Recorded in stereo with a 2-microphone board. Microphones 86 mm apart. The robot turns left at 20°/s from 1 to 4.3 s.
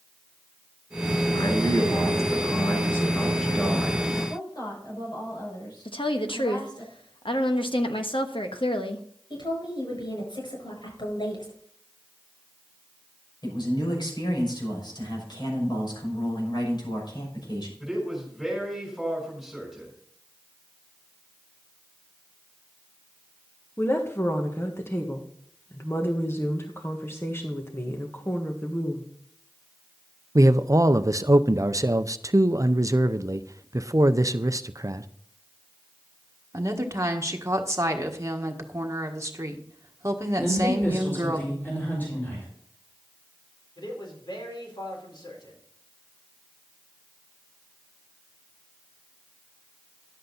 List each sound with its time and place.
1.3 s a man speaking: 55° left, 4.5 m; by 4.0 s straight ahead, 4.5 m
4.3 s a woman speaking: 55° left (ahead or behind), 6 m
5.8 s a woman speaking: 85° left, 1.2 m
9.3 s a woman speaking: 65° left (ahead or behind), 7.5 m
13.4 s a man speaking: 55° left (ahead or behind), 6 m
17.8 s a man speaking: centre (ahead or behind), 5 m
23.8 s a woman speaking: 30° left (ahead or behind), 1.4 m
30.4 s a man speaking: 40° right (ahead or behind), 0.6 m
36.5 s a woman speaking: 35° right (ahead or behind), 1.4 m
40.4 s a woman speaking: 25° left (ahead or behind), 5.5 m
43.8 s a man speaking: 65° left (ahead or behind), 4.5 m